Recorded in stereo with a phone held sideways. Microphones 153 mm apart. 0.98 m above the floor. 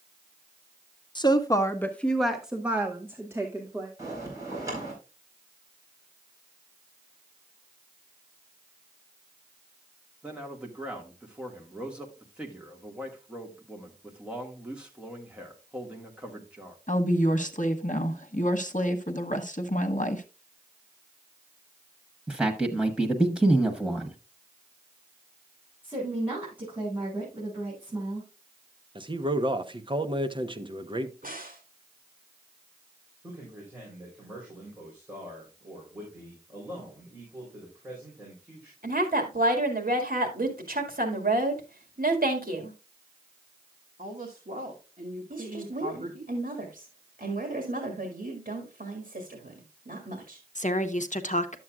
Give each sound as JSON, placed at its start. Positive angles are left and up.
{"t": 1.1, "sound": "a woman speaking", "side_deg": 30, "distance_m": 0.8}
{"t": 4.0, "sound": "a bell", "side_deg": -20, "distance_m": 4.5}
{"t": 10.2, "sound": "a man speaking", "side_deg": -5, "distance_m": 1.7}
{"t": 16.9, "sound": "a woman speaking", "side_deg": 55, "distance_m": 1.0}
{"t": 22.3, "sound": "a man speaking", "side_deg": -5, "distance_m": 0.8}
{"t": 25.8, "sound": "a woman speaking", "side_deg": -10, "distance_m": 8.5}
{"t": 28.9, "sound": "a man speaking", "side_deg": -30, "distance_m": 0.8}
{"t": 31.2, "sound": "a crack", "side_deg": -65, "distance_m": 2.5}
{"t": 33.2, "sound": "a man speaking", "side_deg": -10, "distance_m": 3.5}
{"t": 38.8, "sound": "a woman speaking", "side_deg": -75, "distance_m": 2.0}
{"t": 44.0, "sound": "a woman speaking", "side_deg": -65, "distance_m": 1.3}
{"t": 45.3, "sound": "a woman speaking", "side_deg": -75, "distance_m": 1.9}
{"t": 50.5, "sound": "a woman speaking", "side_deg": 55, "distance_m": 0.8}